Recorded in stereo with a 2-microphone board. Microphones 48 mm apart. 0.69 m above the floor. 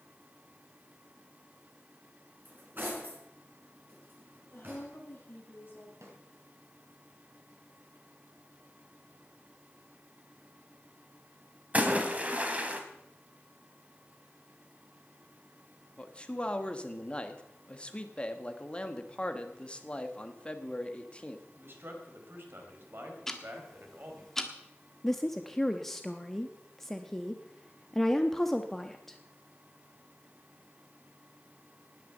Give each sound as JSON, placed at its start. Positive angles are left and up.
{"t": 2.5, "sound": "cutlery clinking", "side_deg": -45, "distance_m": 4.5}
{"t": 4.5, "sound": "a woman speaking", "side_deg": 45, "distance_m": 7.0}
{"t": 6.0, "sound": "a snare drum", "side_deg": -80, "distance_m": 3.5}
{"t": 11.7, "sound": "a splash", "side_deg": -30, "distance_m": 1.9}
{"t": 16.0, "sound": "a man speaking", "side_deg": 20, "distance_m": 1.3}
{"t": 21.6, "sound": "a man speaking", "side_deg": -50, "distance_m": 3.5}
{"t": 23.3, "sound": "ticking", "side_deg": 10, "distance_m": 1.4}
{"t": 25.0, "sound": "a woman speaking", "side_deg": 5, "distance_m": 0.8}